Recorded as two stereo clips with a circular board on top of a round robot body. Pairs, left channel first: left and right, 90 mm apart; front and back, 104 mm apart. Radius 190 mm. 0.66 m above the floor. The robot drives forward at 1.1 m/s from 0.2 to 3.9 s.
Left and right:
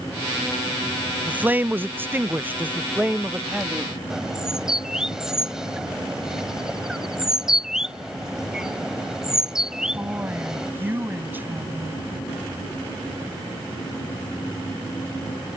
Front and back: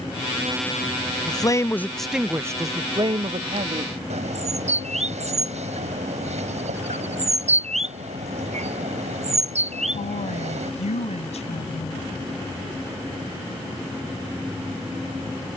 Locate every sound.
1.3 s a man speaking: 25° right; by 4.0 s 170° right
4.1 s a bird: 175° right
9.9 s a woman speaking: 20° right